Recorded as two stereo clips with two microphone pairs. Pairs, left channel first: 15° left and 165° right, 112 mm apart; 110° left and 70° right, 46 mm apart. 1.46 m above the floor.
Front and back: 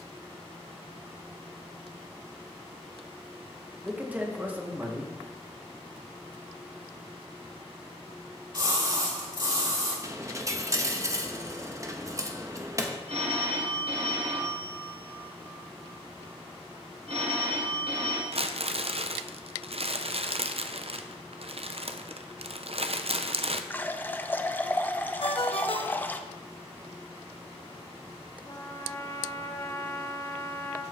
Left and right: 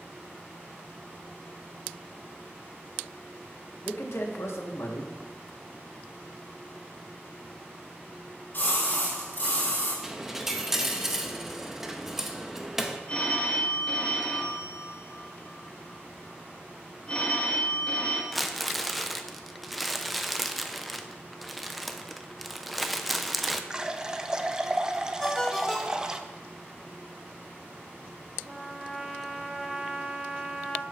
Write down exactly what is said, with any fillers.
They contend for us of the money.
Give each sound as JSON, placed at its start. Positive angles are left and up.
{"t": 3.8, "sound": "a man speaking", "azimuth_deg": 120, "distance_m": 1.5}
{"t": 8.5, "sound": "a splash", "azimuth_deg": 150, "distance_m": 3.5}
{"t": 10.0, "sound": "a dropped coin", "azimuth_deg": -145, "distance_m": 0.8}
{"t": 13.1, "sound": "a phone ringing", "azimuth_deg": 175, "distance_m": 1.5}
{"t": 18.3, "sound": "crumpling", "azimuth_deg": -160, "distance_m": 0.6}
{"t": 23.7, "sound": "a running tap", "azimuth_deg": -25, "distance_m": 0.5}
{"t": 25.2, "sound": "a ringtone", "azimuth_deg": 30, "distance_m": 0.6}
{"t": 28.4, "sound": "a trumpet", "azimuth_deg": 15, "distance_m": 0.9}